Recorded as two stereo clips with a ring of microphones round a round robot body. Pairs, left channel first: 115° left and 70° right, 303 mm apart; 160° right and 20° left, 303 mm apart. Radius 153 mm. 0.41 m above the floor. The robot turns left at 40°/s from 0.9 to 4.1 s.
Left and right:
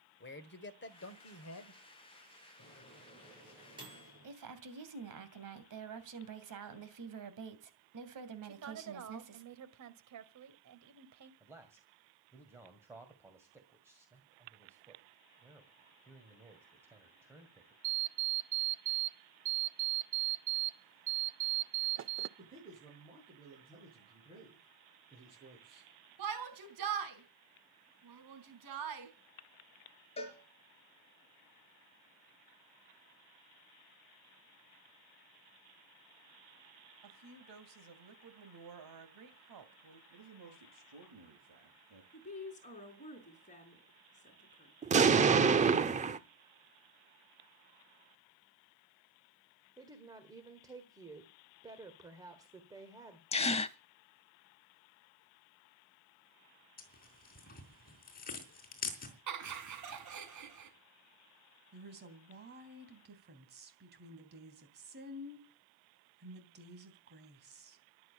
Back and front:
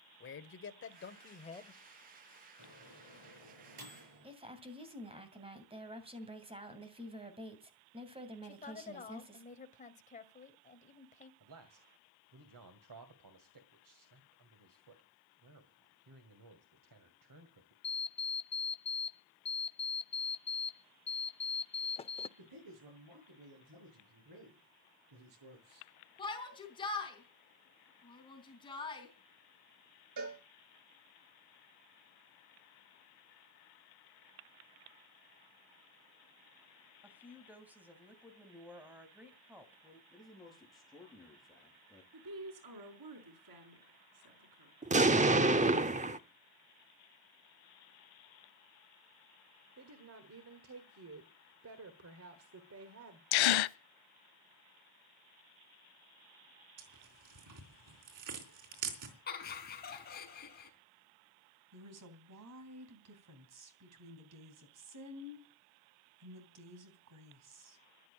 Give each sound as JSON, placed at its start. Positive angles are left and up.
{"t": 0.2, "sound": "a man speaking", "azimuth_deg": 160, "distance_m": 1.5}
{"t": 2.6, "sound": "a microwave", "azimuth_deg": 55, "distance_m": 8.0}
{"t": 4.2, "sound": "a woman speaking", "azimuth_deg": -50, "distance_m": 2.5}
{"t": 8.4, "sound": "a woman speaking", "azimuth_deg": -95, "distance_m": 1.8}
{"t": 11.4, "sound": "a man speaking", "azimuth_deg": 15, "distance_m": 2.0}
{"t": 17.8, "sound": "an alarm clock", "azimuth_deg": -95, "distance_m": 0.7}
{"t": 22.4, "sound": "a man speaking", "azimuth_deg": 5, "distance_m": 8.5}
{"t": 26.2, "sound": "a shout", "azimuth_deg": -85, "distance_m": 4.0}
{"t": 30.2, "sound": "a cowbell", "azimuth_deg": 40, "distance_m": 4.5}
{"t": 37.0, "sound": "a woman speaking", "azimuth_deg": -60, "distance_m": 2.5}
{"t": 40.1, "sound": "a man speaking", "azimuth_deg": -65, "distance_m": 8.0}
{"t": 42.1, "sound": "a woman speaking", "azimuth_deg": 45, "distance_m": 5.0}
{"t": 44.8, "sound": "an explosion", "azimuth_deg": -20, "distance_m": 0.9}
{"t": 49.8, "sound": "a woman speaking", "azimuth_deg": 5, "distance_m": 1.9}
{"t": 53.3, "sound": "a gasp", "azimuth_deg": -175, "distance_m": 0.5}
{"t": 56.8, "sound": "tearing paper", "azimuth_deg": 50, "distance_m": 4.0}
{"t": 59.3, "sound": "laughter", "azimuth_deg": -100, "distance_m": 4.5}
{"t": 61.7, "sound": "a woman speaking", "azimuth_deg": -10, "distance_m": 3.0}